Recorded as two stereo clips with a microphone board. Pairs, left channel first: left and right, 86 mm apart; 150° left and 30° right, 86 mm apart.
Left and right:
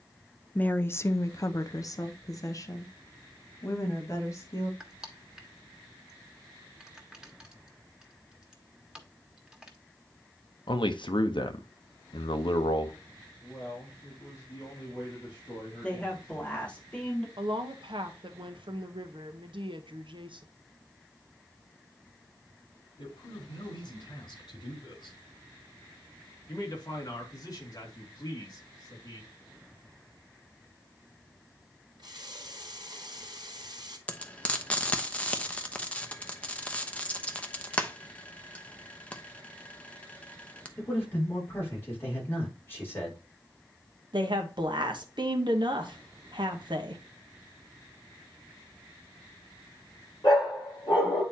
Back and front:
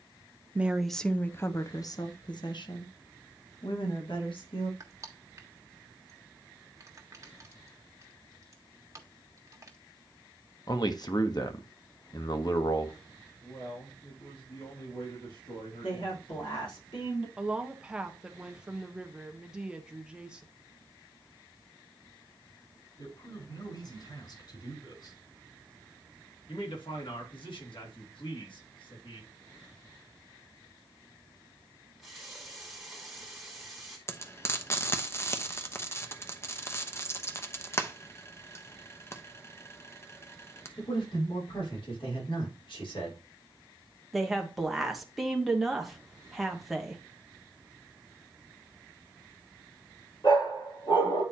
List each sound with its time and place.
0.6 s a woman speaking: 30° left, 0.5 m; by 4.7 s 140° left, 2 m
4.8 s crushing: 10° right, 1.4 m
10.7 s a man speaking: 110° left, 1.0 m
13.4 s a man speaking: 140° left, 3 m
15.8 s a woman speaking: 165° left, 3 m
17.4 s a woman speaking: 110° right, 1.1 m
23.0 s a man speaking: 120° left, 4.5 m
26.5 s a man speaking: 130° left, 2 m
32.0 s a running tap: 125° right, 3 m
34.1 s frying: 145° left, 0.9 m
40.8 s a man speaking: 155° left, 4 m
44.1 s a woman speaking: 120° right, 1.4 m
50.2 s a dog barking: 120° left, 6 m